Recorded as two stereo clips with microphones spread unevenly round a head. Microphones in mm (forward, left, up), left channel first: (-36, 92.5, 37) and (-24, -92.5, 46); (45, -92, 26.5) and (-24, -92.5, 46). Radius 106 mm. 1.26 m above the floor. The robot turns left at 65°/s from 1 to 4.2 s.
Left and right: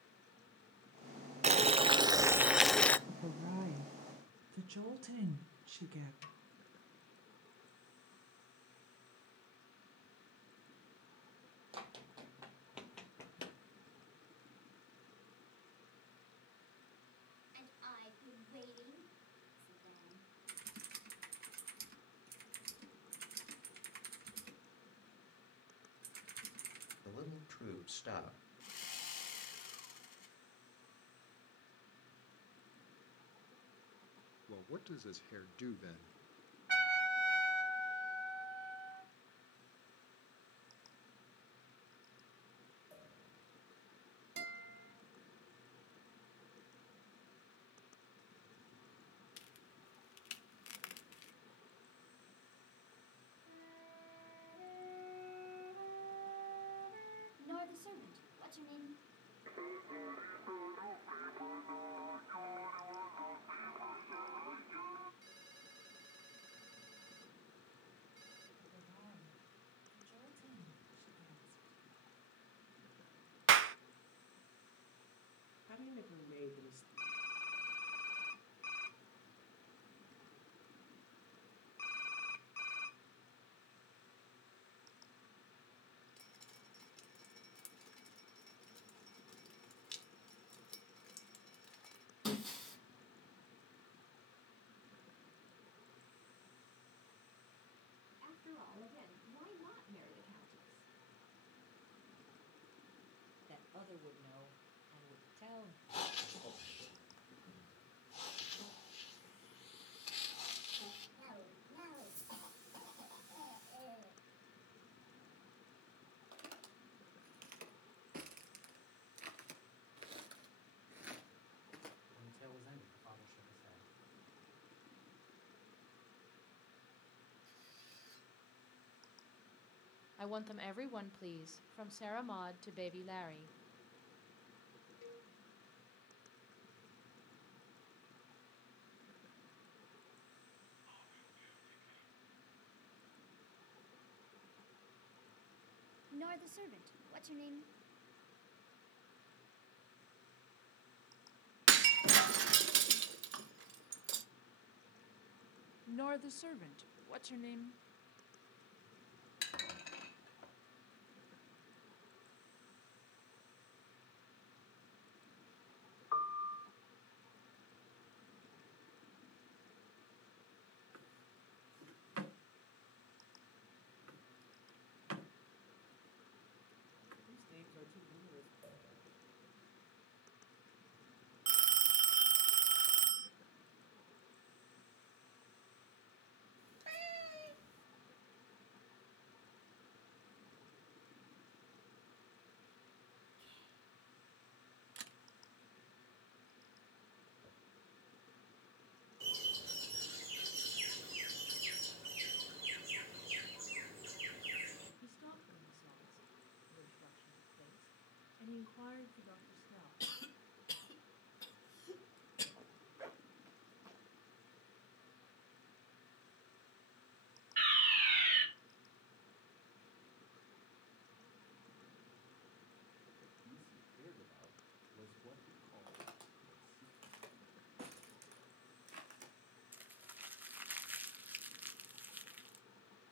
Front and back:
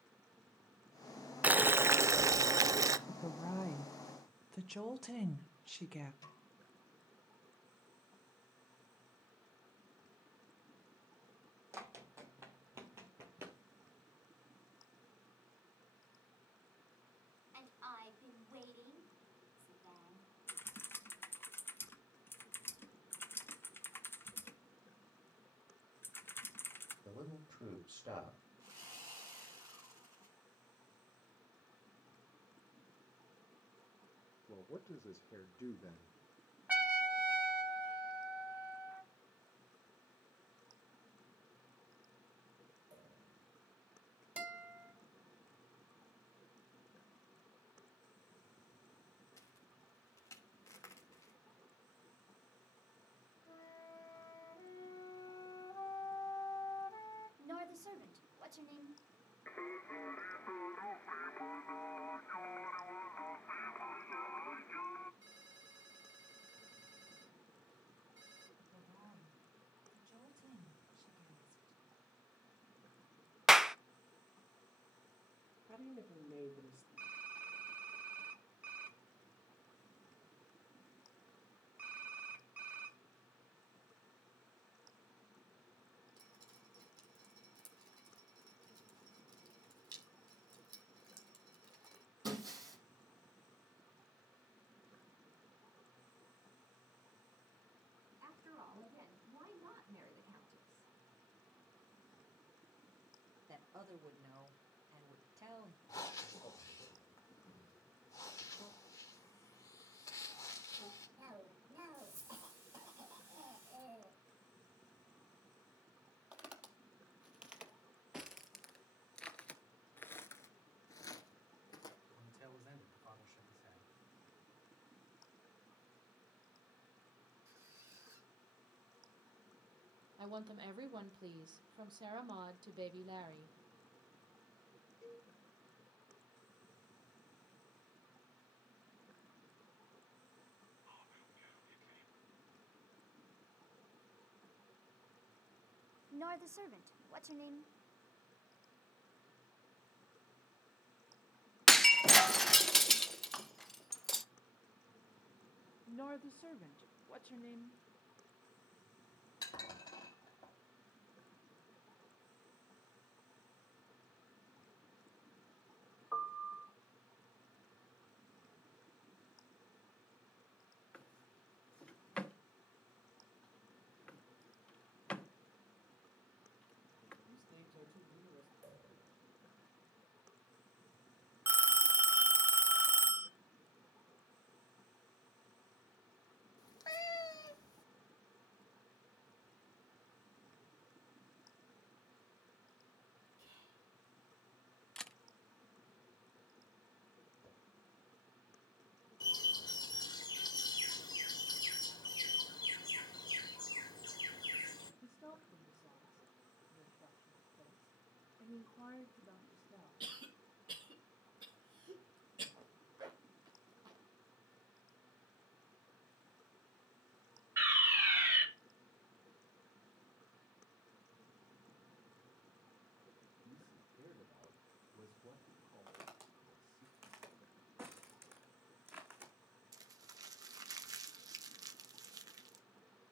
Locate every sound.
1.4 s boiling: 100° right, 0.6 m; by 3.0 s 160° left, 0.6 m
3.1 s a woman speaking: 15° right, 1.0 m; by 6.1 s 85° right, 1.0 m
6.2 s a snare drum: 50° left, 1.5 m
11.7 s running footsteps: 145° right, 3 m; by 13.6 s 145° left, 1.8 m
17.5 s a woman speaking: 125° right, 4.5 m
20.5 s typing on a keyboard: 45° right, 1.3 m
27.1 s a man speaking: 125° left, 2 m
28.6 s sawing: 135° left, 2.0 m
34.5 s a man speaking: 75° left, 0.6 m
36.7 s a trumpet: 115° right, 2.5 m
42.9 s a pop: 160° right, 5.5 m
44.4 s a guitar: 120° right, 3 m
49.4 s a crack: 75° left, 1.2 m
53.5 s a flute: 30° right, 1.9 m
57.4 s a woman speaking: 150° right, 3.5 m
59.5 s singing: 75° right, 0.5 m
65.2 s a ringtone: 155° right, 9.5 m
68.6 s a woman speaking: 165° right, 7.5 m
73.5 s a clap: 90° right, 0.7 m
75.7 s a woman speaking: 100° left, 2 m
77.0 s typing on a keyboard: 165° left, 0.8 m
86.2 s dripping: straight behind, 2.5 m
92.2 s breaking glass: 175° right, 5 m
98.2 s a woman speaking: 140° right, 9.5 m
103.5 s a woman speaking: 140° right, 1.3 m
105.9 s breathing: 50° left, 1.0 m
111.2 s a cough: 155° right, 9 m
116.3 s footsteps: 125° right, 3 m; by 122.0 s 10° left, 1.8 m
122.1 s a man speaking: 150° right, 4 m
127.5 s a squeak: 140° right, 6 m
130.2 s a woman speaking: straight behind, 0.9 m
135.0 s a cowbell: 90° left, 2.5 m
140.9 s whispering: 145° right, 5.5 m
146.1 s a woman speaking: 125° right, 0.8 m
151.7 s breaking glass: 95° right, 0.6 m
155.9 s a woman speaking: 65° left, 0.5 m
159.4 s dishes clattering: 50° left, 1.9 m
166.1 s a piano: 95° left, 1.3 m
170.9 s a drawer: 80° right, 1.3 m
177.3 s a man speaking: 170° right, 2 m
178.6 s a pop: 150° right, 5 m
181.5 s a phone ringing: 130° right, 0.6 m
186.6 s a cat meowing: 25° right, 1.0 m
193.4 s whispering: 150° right, 5.5 m
195.0 s a camera shutter: 90° right, 0.9 m
197.4 s a drawer: 145° right, 4.5 m
199.2 s a bird: 10° right, 2.5 m
205.0 s a woman speaking: 95° left, 1.7 m
210.0 s a cough: 165° left, 1.9 m
212.6 s a zipper: 160° right, 1.7 m
217.6 s a fire alarm: 130° right, 3.5 m
223.2 s a man speaking: 165° right, 3 m
225.9 s footsteps: 155° right, 4.5 m; by 229.3 s 130° right, 3.5 m
229.7 s crumpling: 165° right, 0.7 m